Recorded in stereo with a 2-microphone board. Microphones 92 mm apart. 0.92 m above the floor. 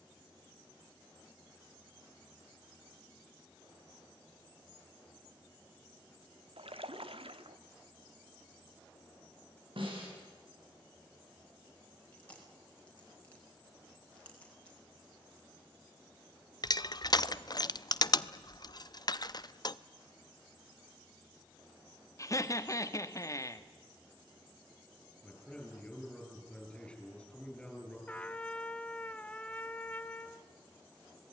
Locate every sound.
6.6 s a splash: 85° right, 1.0 m
9.8 s a snare drum: 70° right (ahead or behind), 7.5 m
12.1 s chewing: 15° left (ahead or behind), 5.5 m
16.6 s crushing: 45° left (ahead or behind), 0.6 m
22.2 s laughter: 35° left (ahead or behind), 1.4 m
25.2 s a man speaking: 10° left (ahead or behind), 8 m
28.1 s a trumpet: 15° left (ahead or behind), 0.8 m